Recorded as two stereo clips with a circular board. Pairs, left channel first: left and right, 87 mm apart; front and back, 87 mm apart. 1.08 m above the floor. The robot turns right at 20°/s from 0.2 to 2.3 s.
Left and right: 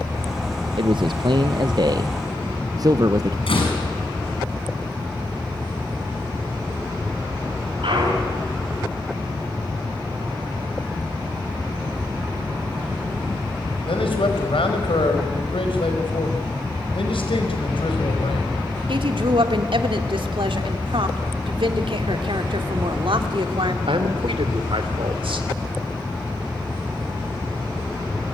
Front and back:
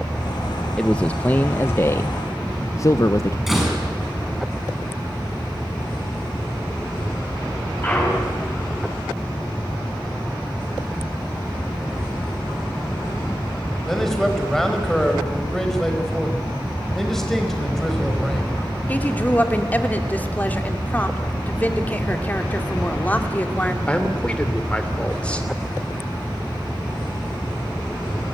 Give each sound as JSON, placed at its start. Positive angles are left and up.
{"t": 0.8, "sound": "a man speaking", "azimuth_deg": -80, "distance_m": 0.6}
{"t": 3.5, "sound": "a door slam", "azimuth_deg": 90, "distance_m": 6.5}
{"t": 7.8, "sound": "a clunk", "azimuth_deg": -70, "distance_m": 8.5}
{"t": 13.8, "sound": "a man speaking", "azimuth_deg": 85, "distance_m": 5.0}
{"t": 18.9, "sound": "a woman speaking", "azimuth_deg": -70, "distance_m": 2.5}
{"t": 23.9, "sound": "a man speaking", "azimuth_deg": -80, "distance_m": 3.0}